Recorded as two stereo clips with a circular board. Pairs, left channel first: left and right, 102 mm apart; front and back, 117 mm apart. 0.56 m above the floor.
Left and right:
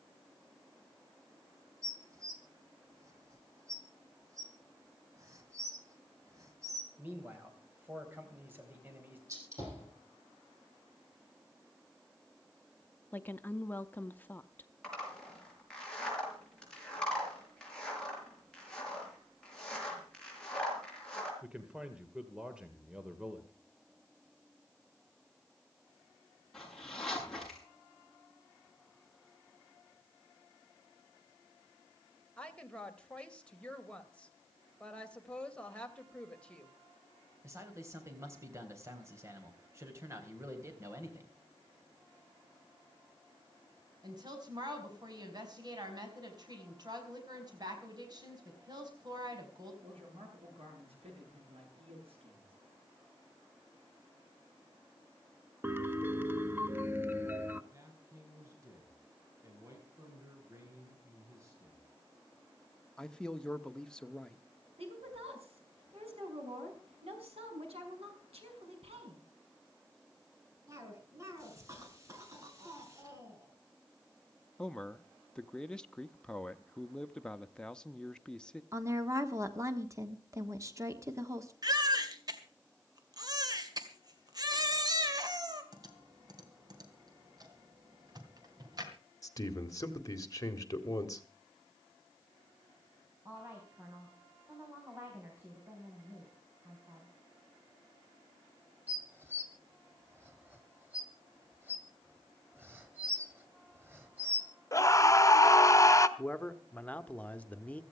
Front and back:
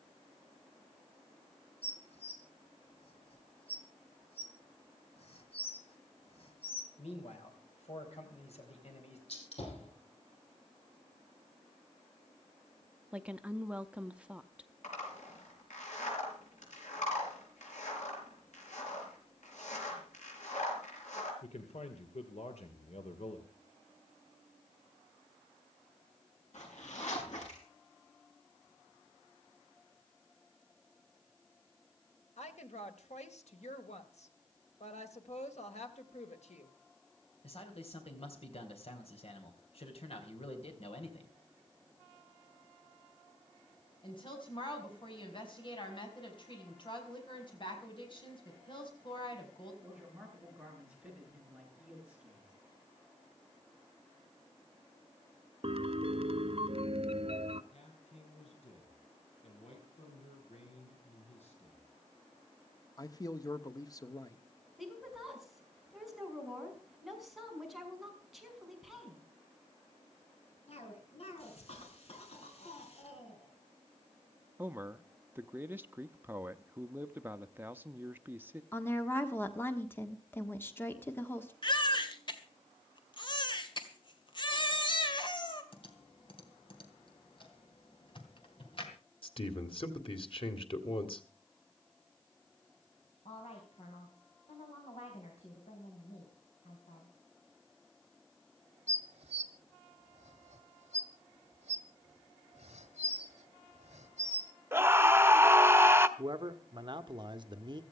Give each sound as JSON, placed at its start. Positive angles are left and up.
{"t": 1.8, "sound": "dishes clattering", "azimuth_deg": -35, "distance_m": 3.0}
{"t": 7.0, "sound": "a man speaking", "azimuth_deg": -20, "distance_m": 4.0}
{"t": 9.3, "sound": "a gunshot", "azimuth_deg": -30, "distance_m": 7.0}
{"t": 13.1, "sound": "a woman speaking", "azimuth_deg": 115, "distance_m": 0.6}
{"t": 14.8, "sound": "a zipper", "azimuth_deg": 10, "distance_m": 6.5}
{"t": 21.4, "sound": "a man speaking", "azimuth_deg": -10, "distance_m": 1.7}
{"t": 26.5, "sound": "a zipper", "azimuth_deg": 0, "distance_m": 9.5}
{"t": 32.4, "sound": "a woman speaking", "azimuth_deg": 10, "distance_m": 2.0}
{"t": 37.4, "sound": "a man speaking", "azimuth_deg": -30, "distance_m": 3.5}
{"t": 44.0, "sound": "a woman speaking", "azimuth_deg": -45, "distance_m": 5.0}
{"t": 49.8, "sound": "a man speaking", "azimuth_deg": -100, "distance_m": 10.0}
{"t": 55.6, "sound": "a piano", "azimuth_deg": -155, "distance_m": 0.7}
{"t": 57.7, "sound": "a man speaking", "azimuth_deg": -30, "distance_m": 7.0}
{"t": 63.0, "sound": "a man speaking", "azimuth_deg": 15, "distance_m": 0.9}
{"t": 64.8, "sound": "a woman speaking", "azimuth_deg": -90, "distance_m": 5.0}
{"t": 70.7, "sound": "a cough", "azimuth_deg": -30, "distance_m": 5.0}
{"t": 74.6, "sound": "a man speaking", "azimuth_deg": 150, "distance_m": 0.6}
{"t": 78.7, "sound": "a woman speaking", "azimuth_deg": -55, "distance_m": 1.4}
{"t": 81.6, "sound": "a baby crying", "azimuth_deg": -45, "distance_m": 2.0}
{"t": 85.7, "sound": "typing on a keyboard", "azimuth_deg": -40, "distance_m": 2.5}
{"t": 89.2, "sound": "a man speaking", "azimuth_deg": 35, "distance_m": 1.9}
{"t": 93.2, "sound": "a woman speaking", "azimuth_deg": -25, "distance_m": 3.5}
{"t": 98.9, "sound": "dishes clattering", "azimuth_deg": -160, "distance_m": 1.9}
{"t": 104.7, "sound": "a scream", "azimuth_deg": 120, "distance_m": 0.9}
{"t": 106.2, "sound": "a man speaking", "azimuth_deg": 160, "distance_m": 0.8}